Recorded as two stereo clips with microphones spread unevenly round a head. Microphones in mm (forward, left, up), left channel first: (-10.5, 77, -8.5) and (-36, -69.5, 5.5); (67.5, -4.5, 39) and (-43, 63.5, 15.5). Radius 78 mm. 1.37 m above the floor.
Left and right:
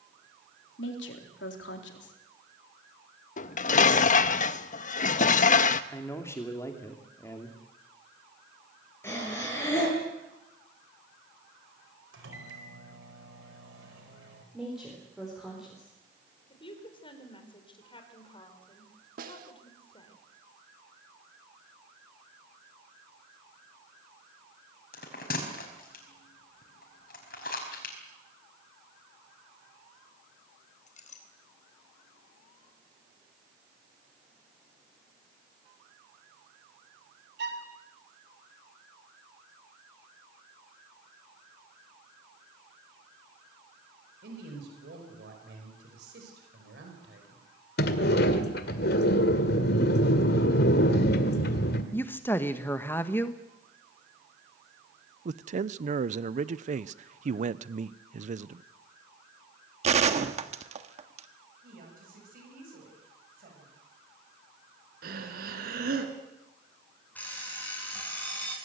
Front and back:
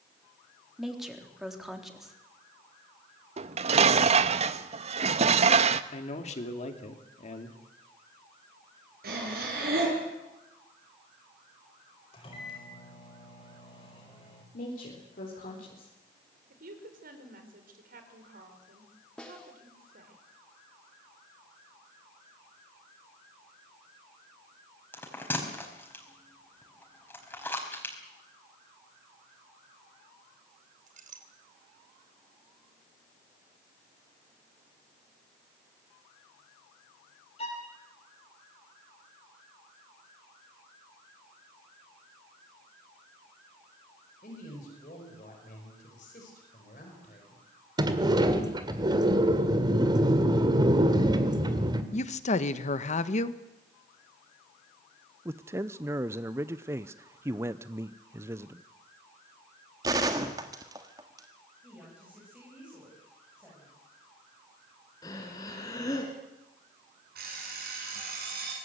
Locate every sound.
0.8 s a woman speaking: 60° left, 3.5 m
3.4 s dishes clattering: 110° left, 0.9 m
5.9 s a man speaking: 5° left, 2.5 m
9.0 s breathing: 155° left, 9 m
12.1 s a microwave: 90° right, 5 m
14.5 s a woman speaking: 15° right, 4 m
16.5 s a woman speaking: 140° left, 4 m
19.2 s a snare drum: 110° right, 1.6 m
24.9 s a bell: 40° left, 5 m
30.9 s a clink: 120° left, 3 m
37.4 s a violin: 85° right, 3 m
44.2 s a man speaking: 75° right, 5 m
47.8 s a sliding door: 85° left, 1.9 m
51.9 s a woman speaking: straight ahead, 1.2 m
55.2 s a man speaking: 145° right, 0.7 m
59.8 s a gunshot: 140° right, 1.5 m
61.6 s a woman speaking: 130° right, 9 m
65.0 s breathing: 95° right, 3 m
67.2 s an alarm clock: 160° left, 7 m